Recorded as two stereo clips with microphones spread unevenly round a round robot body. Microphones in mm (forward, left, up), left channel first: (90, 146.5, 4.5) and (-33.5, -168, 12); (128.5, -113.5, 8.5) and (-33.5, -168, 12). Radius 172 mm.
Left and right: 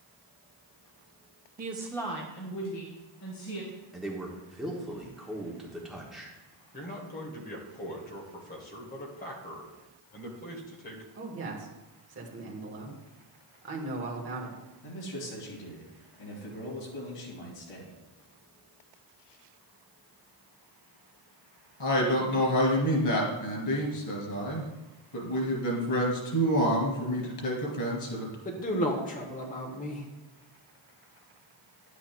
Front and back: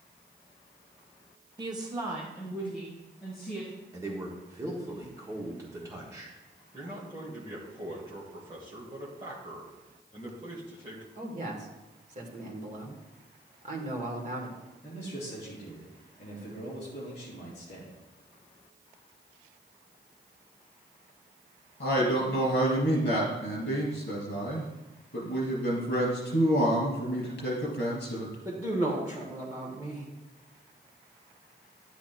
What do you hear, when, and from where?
1.6 s a woman speaking: 130° right, 0.7 m; by 3.7 s 110° left, 2.5 m
3.9 s a man speaking: 160° left, 1.2 m
6.7 s a man speaking: 130° left, 1.7 m
11.2 s a man speaking: 155° right, 1.8 m
14.8 s a man speaking: 80° left, 3 m
21.8 s a man speaking: 45° left, 3.5 m
28.4 s a man speaking: 130° left, 1.0 m